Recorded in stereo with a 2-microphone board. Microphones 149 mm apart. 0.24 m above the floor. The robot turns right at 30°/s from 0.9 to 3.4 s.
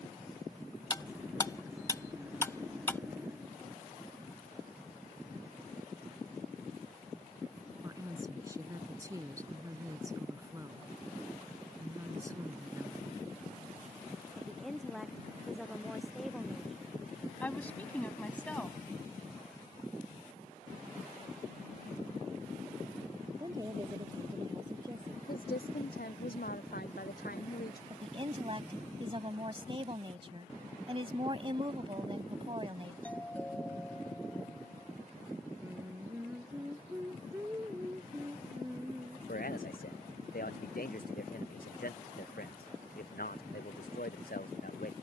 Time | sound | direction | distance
0.9 | cutlery clinking | 25° left (ahead or behind) | ?
7.8 | a woman speaking | 20° right (ahead or behind) | ?
14.4 | a woman speaking | centre (ahead or behind) | ?
17.4 | a woman speaking | 10° left (ahead or behind) | ?
23.4 | a woman speaking | 25° right (ahead or behind) | ?
25.3 | a woman speaking | 85° left | ?
27.9 | a woman speaking | 35° right (ahead or behind) | ?
33.0 | a doorbell | 10° left (ahead or behind) | ?
35.6 | singing | 15° right (ahead or behind) | ?
39.3 | a man speaking | 75° left (ahead or behind) | ?